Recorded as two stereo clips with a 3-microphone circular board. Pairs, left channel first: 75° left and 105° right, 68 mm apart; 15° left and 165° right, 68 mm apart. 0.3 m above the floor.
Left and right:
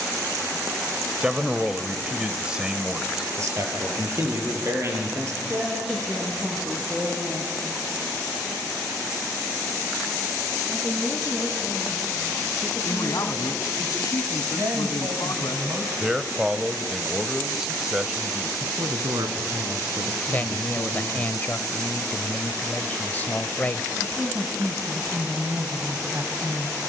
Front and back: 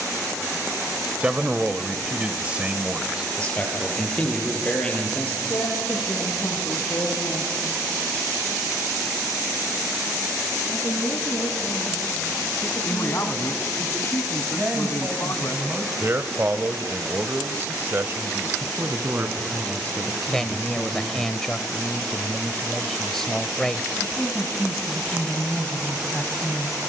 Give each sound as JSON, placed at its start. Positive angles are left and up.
{"t": 1.2, "sound": "a man speaking", "azimuth_deg": -150, "distance_m": 1.0}
{"t": 3.4, "sound": "a man speaking", "azimuth_deg": -55, "distance_m": 6.0}
{"t": 5.4, "sound": "a woman speaking", "azimuth_deg": -35, "distance_m": 6.5}
{"t": 10.7, "sound": "a woman speaking", "azimuth_deg": -30, "distance_m": 3.5}
{"t": 12.8, "sound": "a man speaking", "azimuth_deg": 60, "distance_m": 3.0}
{"t": 14.6, "sound": "a woman speaking", "azimuth_deg": -105, "distance_m": 2.0}
{"t": 16.0, "sound": "a man speaking", "azimuth_deg": 180, "distance_m": 1.1}
{"t": 18.6, "sound": "a man speaking", "azimuth_deg": -110, "distance_m": 3.0}
{"t": 20.2, "sound": "a man speaking", "azimuth_deg": 90, "distance_m": 0.9}
{"t": 24.0, "sound": "a woman speaking", "azimuth_deg": -75, "distance_m": 2.5}